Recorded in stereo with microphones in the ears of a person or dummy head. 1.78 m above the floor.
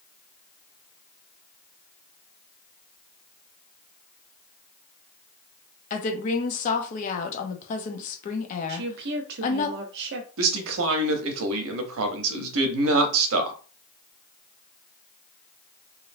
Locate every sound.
5.9 s a woman speaking: 45° left (ahead or behind), 0.7 m
8.7 s a woman speaking: 65° right (ahead or behind), 0.8 m
10.4 s a man speaking: 80° right, 0.7 m